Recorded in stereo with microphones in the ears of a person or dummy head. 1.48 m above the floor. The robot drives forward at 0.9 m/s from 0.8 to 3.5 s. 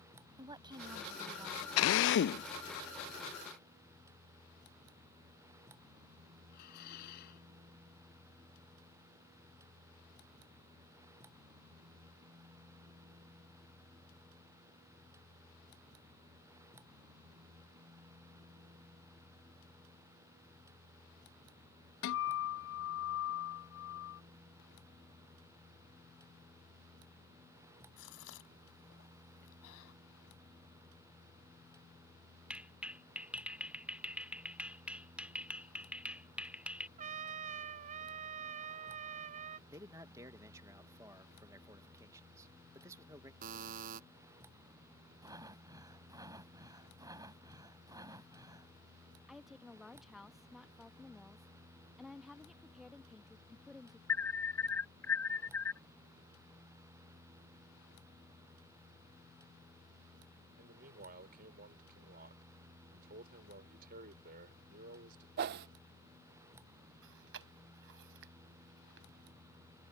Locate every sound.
0.4 s a woman speaking: 20° right (ahead or behind); by 1.7 s 15° right (ahead or behind)
1.8 s a drill: 75° left (ahead or behind); by 2.5 s 50° left (ahead or behind)
6.5 s dishes clattering: 50° left (ahead or behind)
22.0 s a guitar: 65° left (ahead or behind)
28.0 s a gasp: 75° left (ahead or behind)
32.5 s a clap: 5° right (ahead or behind)
37.0 s a trumpet: 35° right (ahead or behind)
39.7 s a man speaking: 15° right (ahead or behind)
43.4 s a buzzer: 45° right (ahead or behind)
45.2 s breathing: 15° right (ahead or behind)
49.3 s a woman speaking: centre (ahead or behind)
54.1 s an alarm: 10° left (ahead or behind)
60.6 s a man speaking: 45° right (ahead or behind)
65.4 s a whoosh: 50° right (ahead or behind)
67.0 s chewing: 60° right (ahead or behind)